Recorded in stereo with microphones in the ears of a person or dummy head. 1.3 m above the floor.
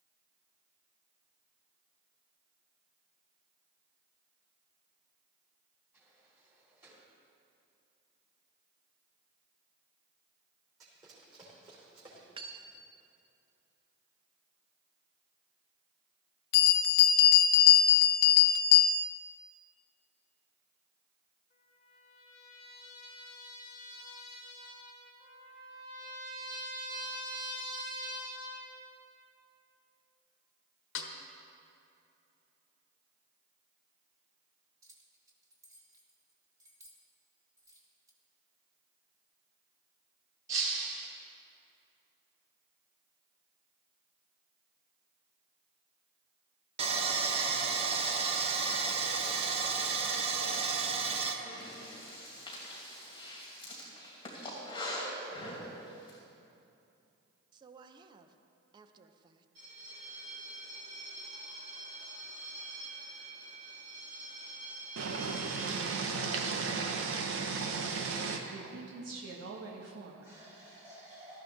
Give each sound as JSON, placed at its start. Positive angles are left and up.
{"t": 5.9, "sound": "a sliding door", "side_deg": -15, "distance_m": 4.0}
{"t": 10.8, "sound": "running footsteps", "side_deg": -25, "distance_m": 4.5}
{"t": 12.4, "sound": "cutlery clinking", "side_deg": -30, "distance_m": 0.9}
{"t": 16.5, "sound": "a bell", "side_deg": 60, "distance_m": 0.5}
{"t": 21.5, "sound": "a trumpet", "side_deg": 40, "distance_m": 3.5}
{"t": 25.2, "sound": "a trumpet", "side_deg": -20, "distance_m": 4.5}
{"t": 30.9, "sound": "a snare drum", "side_deg": 75, "distance_m": 1.3}
{"t": 34.8, "sound": "keys jangling", "side_deg": -20, "distance_m": 2.0}
{"t": 40.5, "sound": "breaking glass", "side_deg": -20, "distance_m": 4.0}
{"t": 46.8, "sound": "sawing", "side_deg": -40, "distance_m": 1.3}
{"t": 51.4, "sound": "breathing", "side_deg": 30, "distance_m": 2.5}
{"t": 57.5, "sound": "a woman speaking", "side_deg": -25, "distance_m": 0.9}
{"t": 59.5, "sound": "a bell", "side_deg": -75, "distance_m": 3.0}
{"t": 65.0, "sound": "boiling", "side_deg": -75, "distance_m": 1.1}
{"t": 68.5, "sound": "a woman speaking", "side_deg": -75, "distance_m": 1.8}
{"t": 70.2, "sound": "a running tap", "side_deg": -15, "distance_m": 5.5}